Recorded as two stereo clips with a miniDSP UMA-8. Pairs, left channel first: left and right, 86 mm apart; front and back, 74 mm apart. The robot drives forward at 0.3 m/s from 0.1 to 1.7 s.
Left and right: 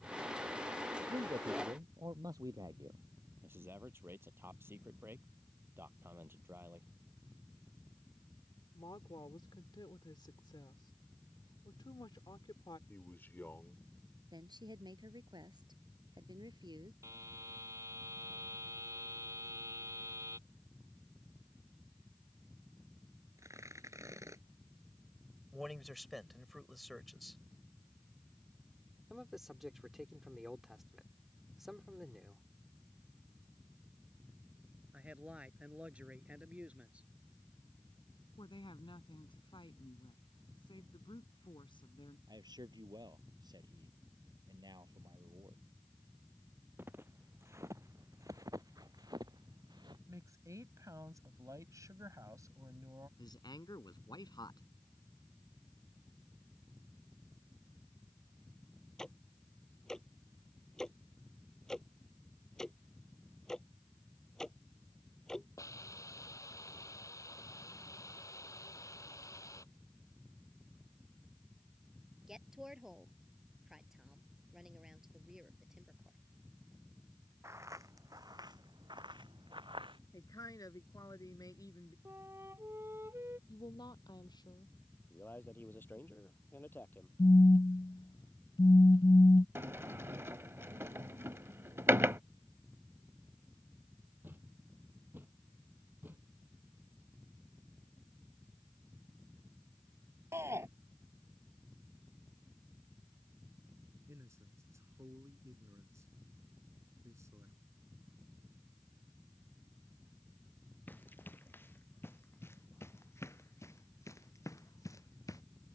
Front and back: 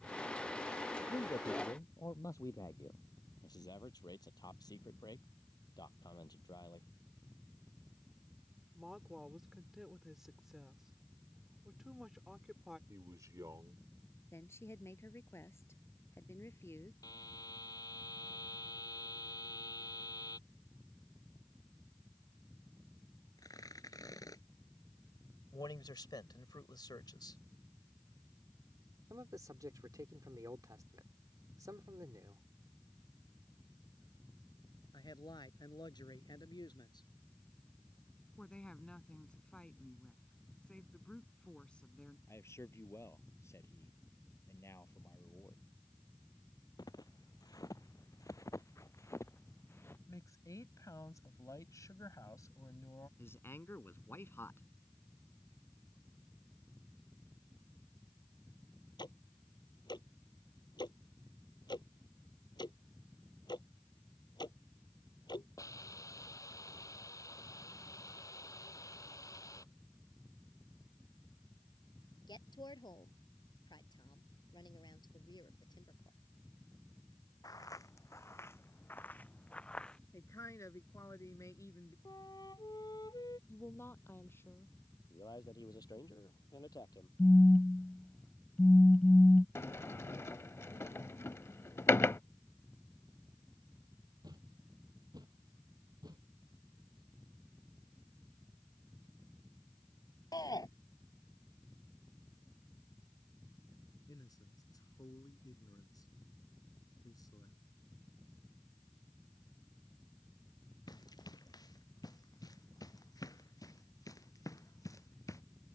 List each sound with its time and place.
1.1 s a man speaking: 40° right; by 3.0 s 45° right
3.4 s a man speaking: 25° right
8.7 s a woman speaking: 95° left
12.9 s a man speaking: 155° left
14.3 s a woman speaking: 55° right
17.0 s a buzzer: 35° right
23.4 s tearing paper: 35° right
25.5 s a man speaking: straight ahead
29.1 s a man speaking: 175° right
34.9 s a man speaking: 15° right
38.4 s a woman speaking: 75° left
42.3 s a man speaking: 55° right
46.8 s footsteps: 25° right; by 50.0 s 60° right
50.1 s a woman speaking: 40° right
53.2 s a man speaking: 55° left
59.0 s ticking: 5° left
65.6 s a hiss: 40° left
72.3 s a woman speaking: 5° right
77.4 s footsteps: 35° right; by 80.0 s 80° right
80.1 s a man speaking: 45° left
82.0 s a flute: 30° right
83.5 s a woman speaking: 55° left
85.1 s a man speaking: 25° left
87.2 s a phone buzzing: 70° left
89.5 s a sliding door: 40° right
94.2 s a thud: 155° right
100.3 s a shout: 30° right
104.1 s a man speaking: 35° right
110.9 s running footsteps: 20° left; by 115.4 s 40° left